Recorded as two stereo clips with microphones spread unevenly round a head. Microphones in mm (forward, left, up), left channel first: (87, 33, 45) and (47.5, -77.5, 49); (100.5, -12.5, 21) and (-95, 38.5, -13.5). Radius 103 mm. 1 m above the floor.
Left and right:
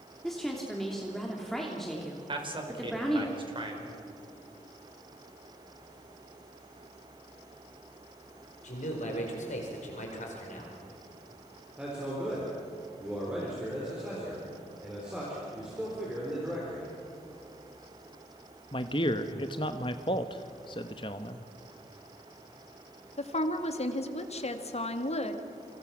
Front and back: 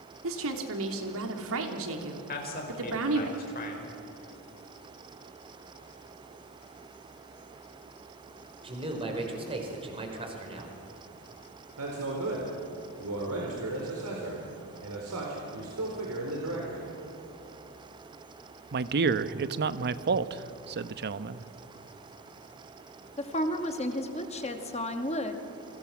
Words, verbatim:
This transformation rather frightened Jaegu. But the brownie was trying. She knew by Rachel's face that she might trust her now. That's no good. You are registered as a setter, and as such, you still figure in the directory. My dear, it's not my fault, said the gentleman. The farmer was in his woodshed sawing wood.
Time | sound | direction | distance
0.2 | a woman speaking | 160° left | 3 m
2.3 | a man speaking | 65° right | 5 m
8.6 | a man speaking | 100° left | 4.5 m
11.8 | a man speaking | 165° left | 4.5 m
18.7 | a man speaking | 125° left | 0.9 m
23.2 | a woman speaking | 45° left | 2 m